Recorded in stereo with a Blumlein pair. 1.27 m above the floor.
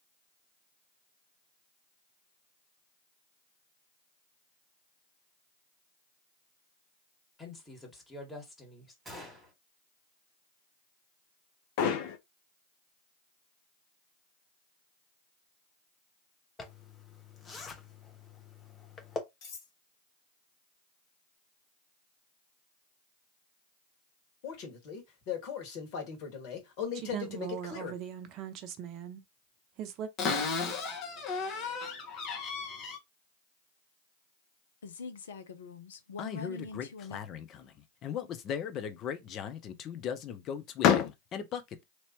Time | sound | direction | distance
7.4 | a woman speaking | 10° left | 1.8 m
9.1 | a gunshot | 10° right | 1.9 m
11.8 | hammering | 45° left | 0.8 m
16.6 | a zipper | 20° left | 1.0 m
19.4 | cutlery clinking | 45° left | 1.9 m
24.4 | a man speaking | 45° left | 1.9 m
26.9 | a woman speaking | 35° right | 0.8 m
30.2 | a cupboard door | 30° left | 1.2 m
34.8 | a woman speaking | 65° left | 0.7 m
36.2 | a man speaking | 30° left | 0.8 m
40.8 | a door slam | 40° left | 0.6 m